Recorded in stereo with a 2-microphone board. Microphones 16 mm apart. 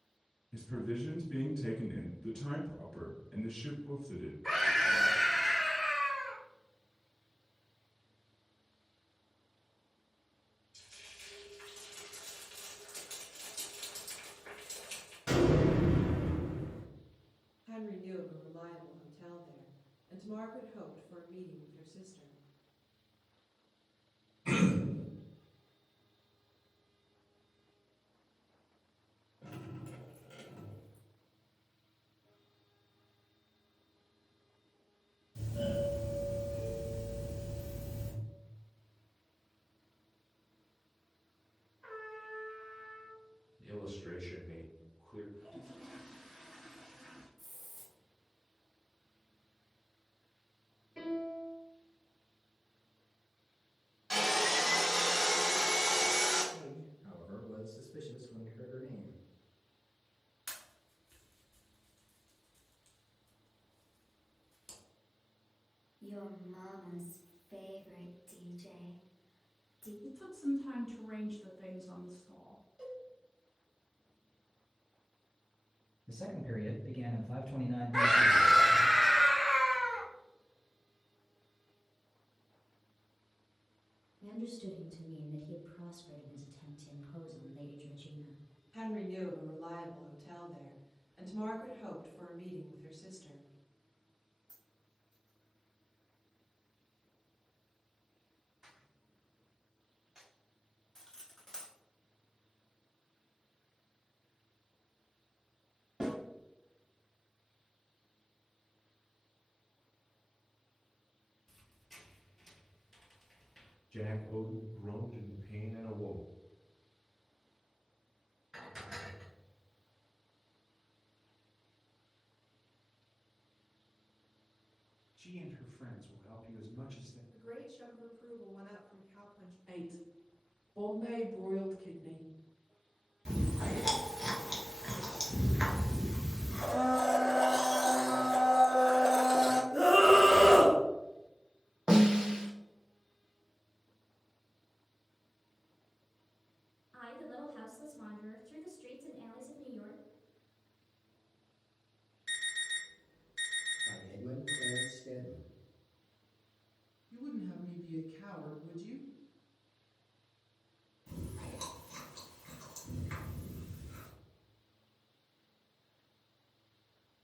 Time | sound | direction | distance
0.5 | a man speaking | 15° left (ahead or behind) | 1.5 m
4.4 | a scream | 10° right (ahead or behind) | 1.5 m
10.7 | frying | 30° right (ahead or behind) | 1.7 m
15.3 | an explosion | 25° left (ahead or behind) | 1.7 m
17.7 | a woman speaking | 5° right (ahead or behind) | 1.8 m
24.4 | throat clearing | 50° right (ahead or behind) | 1.9 m
29.4 | dripping | 45° right (ahead or behind) | 1.4 m
35.4 | a doorbell | 20° left (ahead or behind) | 1.5 m
41.8 | a trumpet | centre (ahead or behind) | 1.1 m
43.6 | a man speaking | 5° right (ahead or behind) | 1.5 m
45.3 | a toilet flushing | 20° right (ahead or behind) | 1.5 m
47.4 | a hiss | 10° right (ahead or behind) | 0.7 m
51.0 | a piano | 50° right (ahead or behind) | 1.9 m
54.1 | sawing | 25° left (ahead or behind) | 1.5 m
56.5 | a man speaking | 30° left (ahead or behind) | 1.8 m
60.5 | a pop | 5° left (ahead or behind) | 1.0 m
66.0 | a woman speaking | 15° left (ahead or behind) | 1.1 m
70.0 | a woman speaking | 20° left (ahead or behind) | 1.2 m
72.8 | a cowbell | 70° right (ahead or behind) | 1.5 m
76.1 | a man speaking | 40° left (ahead or behind) | 1.5 m
77.9 | a scream | centre (ahead or behind) | 1.2 m
84.2 | a woman speaking | 35° right (ahead or behind) | 1.3 m
88.7 | a woman speaking | 40° right (ahead or behind) | 1.8 m
94.5 | a dropped coin | 40° right (ahead or behind) | 1.1 m
101.0 | cutlery clinking | 20° left (ahead or behind) | 0.7 m
106.0 | a snare drum | 45° right (ahead or behind) | 1.7 m
111.5 | a squeak | 20° left (ahead or behind) | 0.5 m
113.9 | a man speaking | 25° left (ahead or behind) | 1.5 m
118.5 | dishes clattering | 25° right (ahead or behind) | 0.9 m
125.2 | a man speaking | 10° right (ahead or behind) | 1.9 m
127.3 | a woman speaking | 10° right (ahead or behind) | 1.3 m
129.7 | a woman speaking | 30° right (ahead or behind) | 1.9 m
133.2 | chewing | 40° right (ahead or behind) | 0.9 m
136.6 | a blender | 15° left (ahead or behind) | 0.6 m
139.7 | a scream | 20° right (ahead or behind) | 1.1 m
141.9 | a snare drum | 50° right (ahead or behind) | 0.7 m
146.9 | a woman speaking | 25° left (ahead or behind) | 1.3 m
152.3 | an alarm | 20° left (ahead or behind) | 1.8 m
153.8 | a man speaking | 10° right (ahead or behind) | 1.3 m
157.1 | a woman speaking | 20° left (ahead or behind) | 1.6 m
161.1 | chewing | 10° right (ahead or behind) | 1.7 m